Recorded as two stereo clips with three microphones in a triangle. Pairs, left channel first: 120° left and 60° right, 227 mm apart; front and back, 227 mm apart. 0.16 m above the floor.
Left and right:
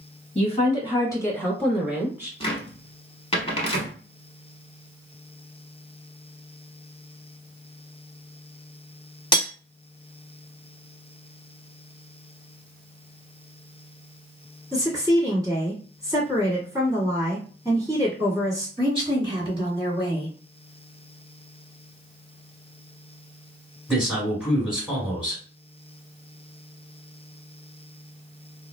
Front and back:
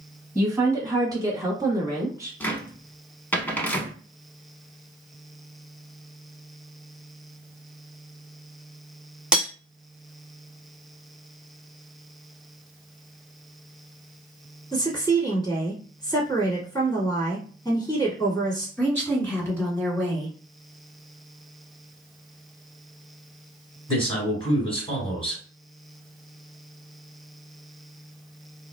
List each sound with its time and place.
0.3 s a woman speaking: 125° left, 1.5 m; by 2.3 s 125° right, 1.5 m
2.4 s a cupboard door: 80° left, 0.8 m
9.3 s cutlery clinking: 100° left, 0.6 m
14.7 s a woman speaking: 25° right, 1.6 m
18.8 s a woman speaking: 70° right, 1.6 m
23.9 s a man speaking: 20° left, 1.7 m